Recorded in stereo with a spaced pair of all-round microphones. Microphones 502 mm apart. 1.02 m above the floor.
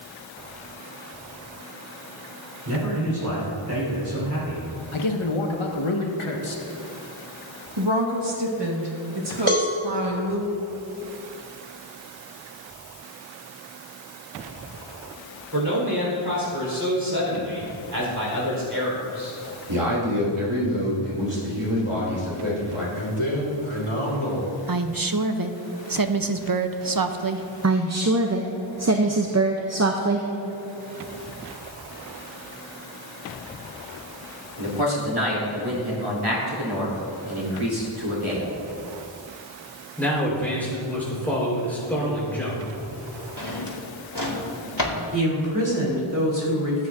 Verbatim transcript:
Never in his life had Betty been so happy. I guess I've been warned about the rumored curse. The Bronco stiffened, its hooves plowing loop. For no man prospers so suddenly as by others' errors. The idea of every move in which the human body is affected by phenomenal. I am sure of it, said Missus Bird softly. I am sure of it, said Missus Bird softly. In the course of the night, the wind had gone back to the north and increased to a gale. Now advancement was to follow with a startling jump. He imprisoned those who refused.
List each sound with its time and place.
2.6 s a man speaking: 35° right (ahead or behind), 4 m
4.9 s a man speaking: 70° left (ahead or behind), 1.1 m
7.8 s a woman speaking: 55° right (ahead or behind), 1.3 m
9.5 s a cowbell: 30° right (ahead or behind), 3 m
15.5 s a man speaking: 40° right (ahead or behind), 4 m
19.7 s a man speaking: 80° right, 4 m
22.9 s a man speaking: 80° left, 2.5 m
24.7 s a woman speaking: 45° right (ahead or behind), 0.6 m
27.6 s a woman speaking: 35° right (ahead or behind), 0.5 m
34.6 s a man speaking: 75° right (ahead or behind), 3 m
40.0 s a man speaking: 5° left (ahead or behind), 4 m
43.4 s a drawer: 50° left (ahead or behind), 2 m
45.1 s a woman speaking: 40° right (ahead or behind), 2.5 m